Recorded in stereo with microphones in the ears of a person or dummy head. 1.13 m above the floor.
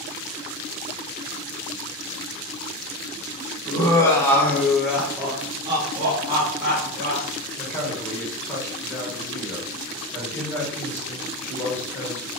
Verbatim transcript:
Mechanical, you touch down the window, and in that instant she was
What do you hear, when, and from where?
3.6 s laughter: 15° left (ahead or behind), 1.1 m; by 7.3 s 30° right (ahead or behind), 1.3 m
7.5 s a man speaking: 10° left (ahead or behind), 1.3 m